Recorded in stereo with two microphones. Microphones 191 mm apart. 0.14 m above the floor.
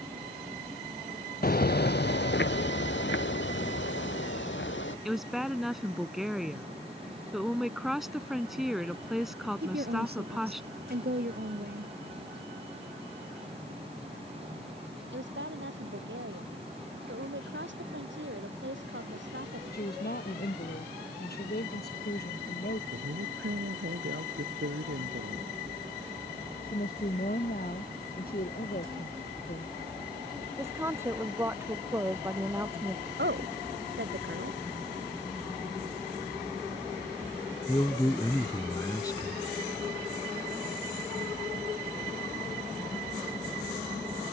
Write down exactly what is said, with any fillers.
It was bad enough in Bulgaria, but when we crossed the frontier at a place called Mustafa Pasha, and go your own way. It was bad enough in Bulgaria, but when we crossed the frontier at a place called Mustafa Pasha. She was not an invalid, and she lived in seclusion. Note that any criminal hold out the third invalid. She must do more now than she will ever attempt to do. This concert was brought to a close by the announcement of, "Oh," said the colonel. He'll do anything I ask him.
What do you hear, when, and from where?
1.4 s footsteps: 50° left (ahead or behind); by 5.0 s 80° left
5.0 s a woman speaking: centre (ahead or behind)
9.6 s a woman speaking: 55° right (ahead or behind)
15.1 s a woman speaking: 75° right (ahead or behind)
19.7 s a woman speaking: 60° left (ahead or behind)
22.9 s a woman speaking: 70° right (ahead or behind)
26.6 s a woman speaking: 50° left (ahead or behind)
30.6 s a woman speaking: 10° right (ahead or behind)
33.2 s a woman speaking: 65° right (ahead or behind)
37.7 s a man speaking: 20° left (ahead or behind)